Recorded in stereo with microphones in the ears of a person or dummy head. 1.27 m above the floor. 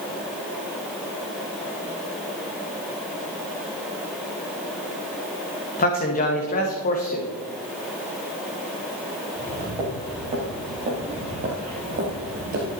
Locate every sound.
5.8 s a man speaking: 45° left (ahead or behind), 1.8 m
9.3 s footsteps: 20° right (ahead or behind), 3 m; by 12.7 s 40° right (ahead or behind), 1.7 m